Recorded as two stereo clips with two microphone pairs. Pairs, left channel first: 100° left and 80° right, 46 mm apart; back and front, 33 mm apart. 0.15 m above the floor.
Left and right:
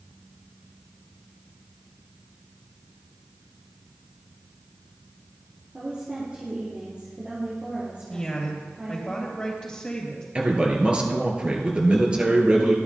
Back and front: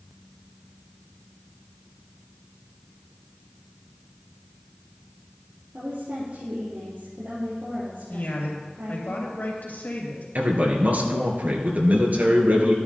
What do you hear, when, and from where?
5.7 s a woman speaking: 20° right, 4 m
8.1 s a woman speaking: 170° left, 3 m
10.3 s a man speaking: 20° right, 2 m